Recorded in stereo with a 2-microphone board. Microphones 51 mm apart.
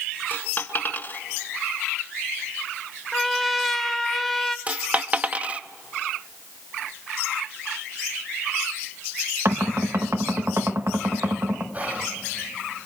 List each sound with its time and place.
0.3 s a dropped coin: 35° left (ahead or behind), 1.4 m
3.1 s a trumpet: 5° left (ahead or behind), 0.8 m
4.7 s a dropped coin: 25° right (ahead or behind), 0.5 m
9.4 s knocking: 55° right (ahead or behind), 1.1 m
11.7 s whispering: 25° right (ahead or behind), 0.9 m